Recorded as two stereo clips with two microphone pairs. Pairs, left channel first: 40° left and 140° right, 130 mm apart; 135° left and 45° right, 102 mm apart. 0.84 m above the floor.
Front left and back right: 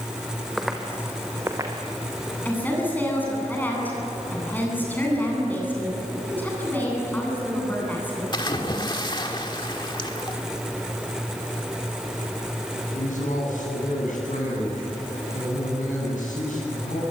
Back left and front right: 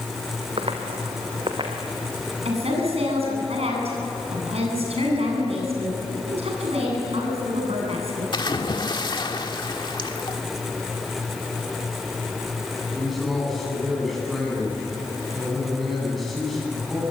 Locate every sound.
0.6 s footsteps: 50° right, 2.5 m; by 1.8 s 80° right, 3 m
2.5 s a woman speaking: 35° right, 8.5 m
8.3 s a splash: 95° left, 1.9 m
12.9 s a man speaking: 45° left, 8.5 m